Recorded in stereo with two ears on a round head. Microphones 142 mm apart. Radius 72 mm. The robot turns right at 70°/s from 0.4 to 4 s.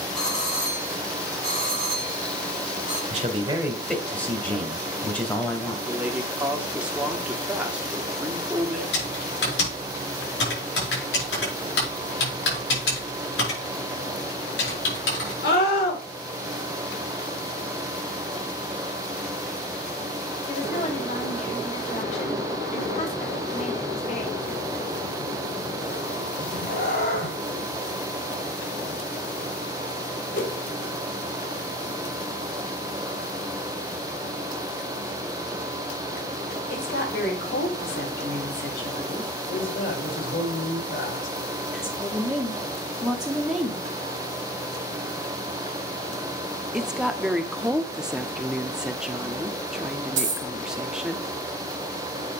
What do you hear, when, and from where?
0.1 s a doorbell: 175° left, 6 m; by 3.0 s straight ahead, 6 m
3.1 s a man speaking: 50° right, 1.7 m; by 5.8 s 10° left, 1.7 m
5.9 s a man speaking: 10° right (ahead or behind), 1.6 m
8.9 s typing on a keyboard: 75° left (ahead or behind), 6 m
15.4 s a scream: 70° left (ahead or behind), 6.5 m
20.5 s a woman speaking: 45° left (ahead or behind), 2.5 m
26.4 s a cat meowing: 55° left (ahead or behind), 3.5 m
30.3 s a whoosh: 60° left (ahead or behind), 2.5 m
36.7 s a woman speaking: 75° left (ahead or behind), 3.5 m
39.5 s a man speaking: 65° left (ahead or behind), 2.5 m
41.7 s a woman speaking: 5° right (ahead or behind), 1.2 m
46.7 s a woman speaking: 5° right (ahead or behind), 0.6 m
50.2 s a dropped coin: 80° right, 1.8 m